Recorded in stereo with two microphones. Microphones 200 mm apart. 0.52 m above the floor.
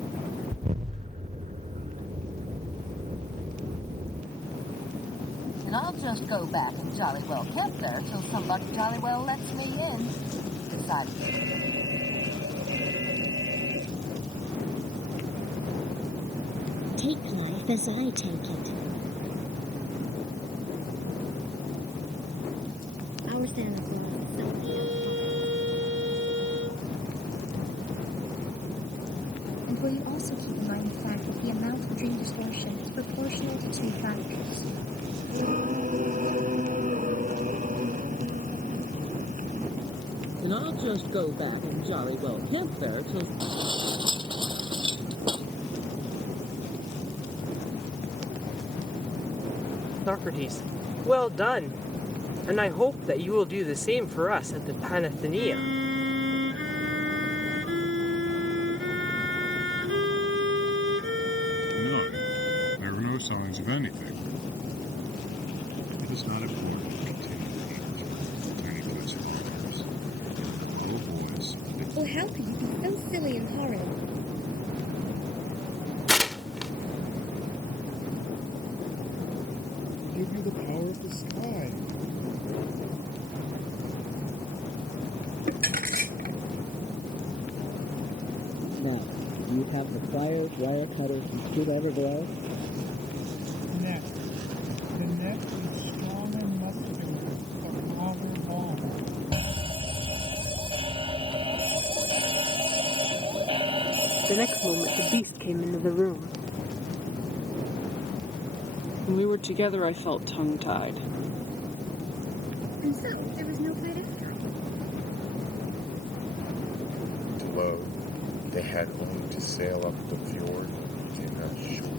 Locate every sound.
0.5 s an explosion: 40° right (ahead or behind)
5.7 s a woman speaking: 20° left (ahead or behind)
11.2 s an alarm: 80° right
17.0 s a woman speaking: 30° right (ahead or behind)
23.3 s a woman speaking: 75° right (ahead or behind)
24.6 s a violin: 85° right
29.7 s a woman speaking: 50° left (ahead or behind)
35.2 s singing: 40° right (ahead or behind)
40.4 s a woman speaking: 25° right (ahead or behind)
43.4 s dishes clattering: 25° right (ahead or behind)
50.1 s a man speaking: centre (ahead or behind)
55.4 s a violin: 80° right
61.8 s a man speaking: 75° left (ahead or behind)
66.0 s a man speaking: 60° right (ahead or behind)
72.0 s a woman speaking: 45° right (ahead or behind)
76.1 s tearing paper: centre (ahead or behind)
80.0 s a man speaking: 45° left (ahead or behind)
85.5 s crumpling: 50° right (ahead or behind)
88.8 s a man speaking: 30° left (ahead or behind)
93.7 s a woman speaking: 40° right (ahead or behind)
99.3 s an alarm: 25° right (ahead or behind)
104.2 s a woman speaking: 10° left (ahead or behind)
109.1 s a woman speaking: 30° left (ahead or behind)
112.8 s a woman speaking: 45° right (ahead or behind)
117.4 s a man speaking: 50° left (ahead or behind)